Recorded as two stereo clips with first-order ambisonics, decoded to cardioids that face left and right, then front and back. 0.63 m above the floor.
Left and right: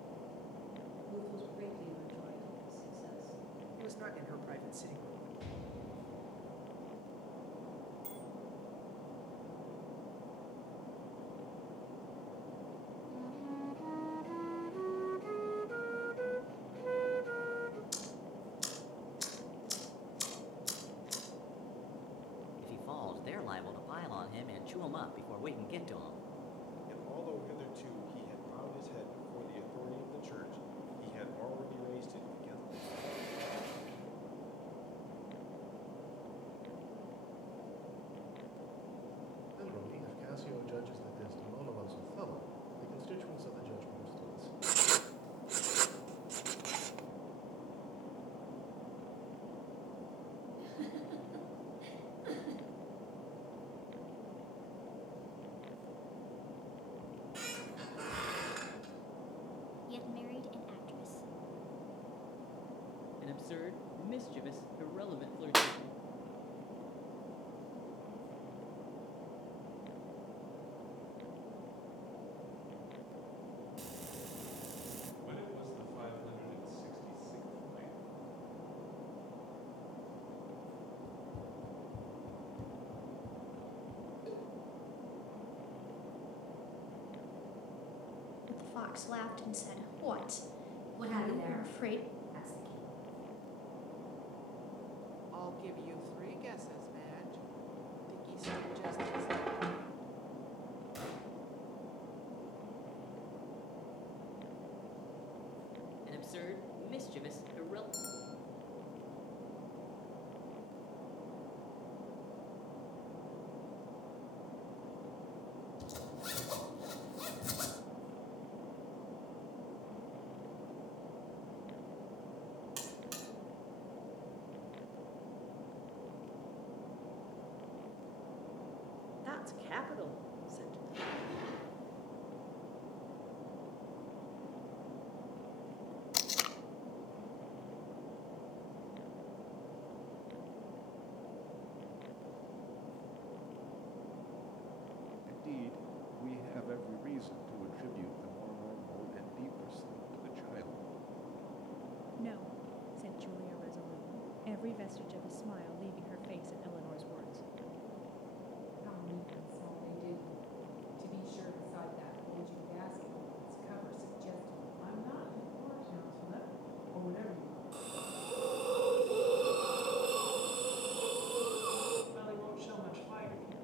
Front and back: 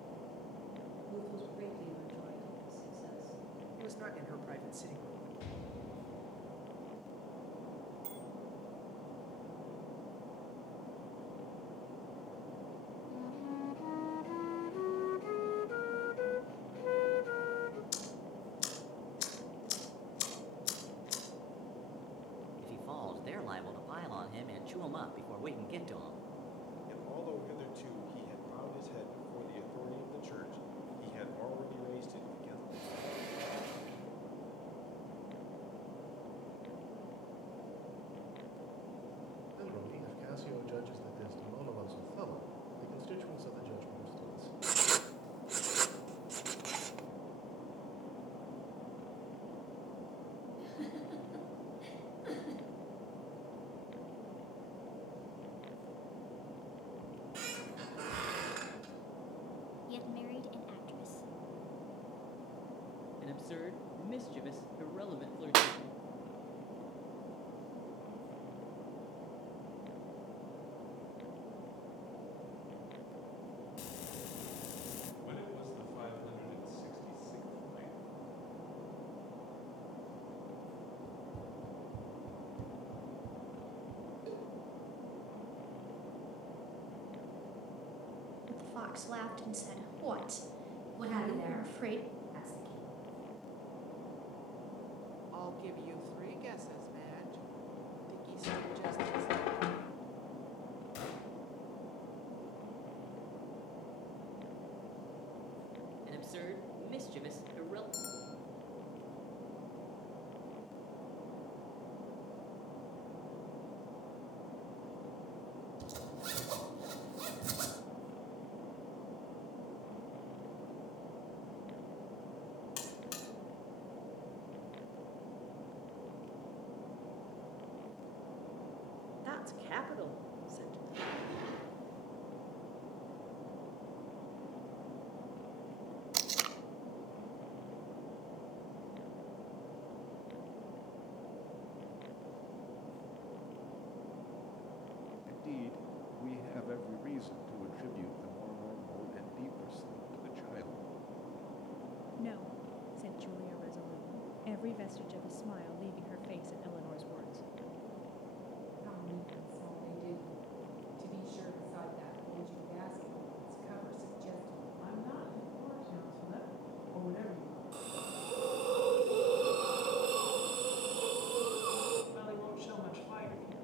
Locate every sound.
1.1 s a woman speaking: 140° right, 7.5 m
3.8 s a man speaking: 120° right, 1.8 m
5.4 s an explosion: 10° right, 9 m
8.0 s a bicycle bell: 175° right, 9.5 m
13.1 s a flute: 15° right, 0.6 m
17.9 s ticking: 5° left, 3 m
22.6 s a man speaking: 125° left, 1.2 m
26.9 s a man speaking: 35° left, 2.5 m
32.7 s a sliding door: 160° right, 10 m
39.6 s a man speaking: 150° right, 2.5 m
44.6 s writing: 120° right, 0.5 m
50.6 s a giggle: 90° right, 4 m
57.0 s a squeak: 155° right, 4.5 m
59.9 s a woman speaking: 5° left, 1.1 m
63.2 s a man speaking: 70° left, 0.7 m
65.5 s a clap: 175° right, 0.6 m
73.8 s frying: 20° right, 1.2 m
75.2 s a man speaking: 20° right, 6 m
81.0 s running footsteps: 120° left, 1.3 m; by 84.1 s 160° right, 3 m
84.3 s a cowbell: 175° right, 6 m
88.5 s a woman speaking: 125° left, 3 m
91.0 s a woman speaking: 135° right, 7 m
95.3 s a woman speaking: 145° right, 1.8 m
98.4 s knocking: 15° right, 1.1 m
101.0 s a gunshot: 10° right, 3 m
106.1 s a man speaking: 145° left, 2.0 m
107.9 s a bell: 30° left, 0.7 m
115.8 s a zipper: 155° left, 3 m
122.8 s a buzzer: 30° right, 5 m
129.2 s a woman speaking: 155° right, 1.8 m
130.9 s a zipper: 170° left, 8 m
136.1 s tape being pulled: 140° left, 0.6 m
145.2 s a man speaking: 65° right, 1.0 m
152.2 s a woman speaking: 25° right, 0.5 m
158.8 s a woman speaking: 135° left, 2.5 m
164.8 s a woman speaking: 35° left, 4 m
167.7 s a hiss: 150° right, 1.8 m
172.1 s a woman speaking: 20° right, 8 m